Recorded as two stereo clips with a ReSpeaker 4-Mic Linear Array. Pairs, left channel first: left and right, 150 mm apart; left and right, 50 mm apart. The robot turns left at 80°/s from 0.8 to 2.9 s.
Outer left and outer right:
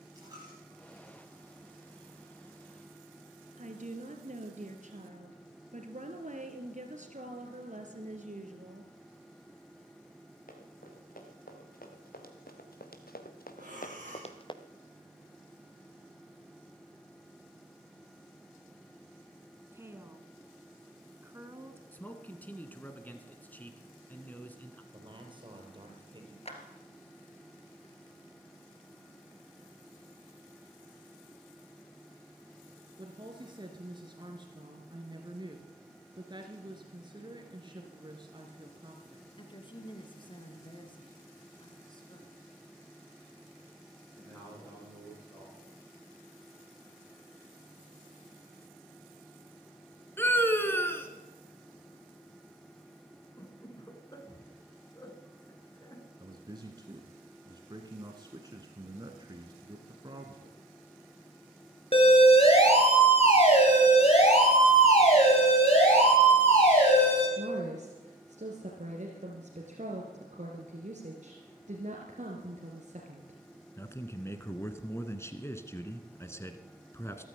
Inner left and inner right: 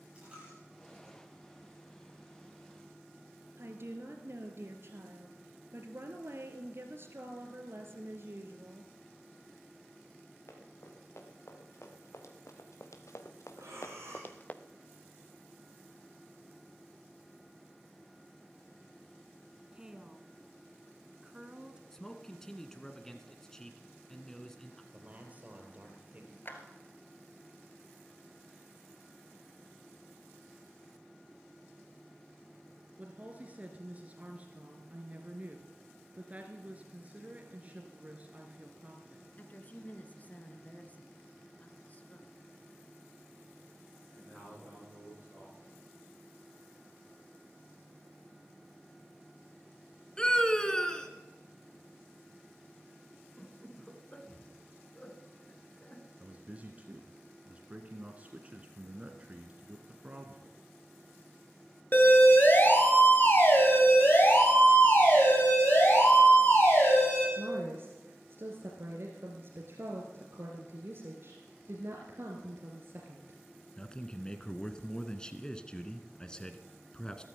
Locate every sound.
0.1 s a dropped coin: 25° right (ahead or behind), 8.5 m; by 1.2 s 55° right (ahead or behind), 8.5 m
3.6 s a woman speaking: 55° right (ahead or behind), 2 m
10.5 s running footsteps: 65° left (ahead or behind), 4 m; by 14.5 s 30° left (ahead or behind), 1.2 m
13.5 s breathing: 55° right (ahead or behind), 6.5 m
19.7 s a woman speaking: 15° right (ahead or behind), 1.1 m
21.9 s a man speaking: 10° left (ahead or behind), 1.2 m
24.9 s a man speaking: 35° right (ahead or behind), 3 m
26.4 s a clap: 45° left (ahead or behind), 1.9 m
33.0 s a woman speaking: 30° right (ahead or behind), 1.6 m
39.4 s a woman speaking: 35° left (ahead or behind), 1.8 m
44.1 s a man speaking: centre (ahead or behind), 7 m
50.2 s a scream: 15° left (ahead or behind), 1.7 m
53.4 s laughter: 25° left (ahead or behind), 1.7 m
56.2 s a man speaking: 30° right (ahead or behind), 1.4 m
61.9 s a siren: 40° left (ahead or behind), 2.5 m; by 67.3 s 45° left (ahead or behind), 6.5 m
67.4 s a woman speaking: 55° right (ahead or behind), 2 m
73.8 s a man speaking: 20° left (ahead or behind), 1.1 m